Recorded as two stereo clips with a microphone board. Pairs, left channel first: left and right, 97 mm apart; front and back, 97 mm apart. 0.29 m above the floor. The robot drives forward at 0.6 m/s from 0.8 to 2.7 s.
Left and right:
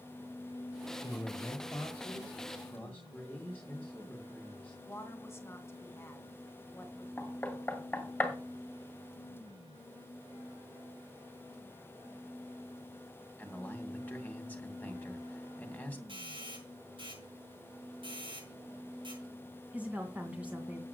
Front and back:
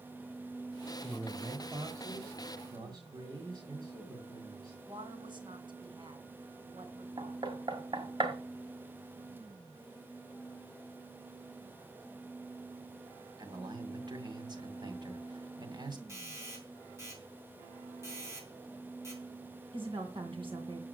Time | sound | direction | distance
1.0 | a man speaking | 140° left | 1.6 m
4.9 | a woman speaking | 150° left | 2.5 m
7.2 | knocking | 160° left | 1.9 m
13.4 | a man speaking | 160° left | 2.5 m
16.1 | a doorbell | 120° right | 6.5 m
19.7 | a woman speaking | 165° right | 2 m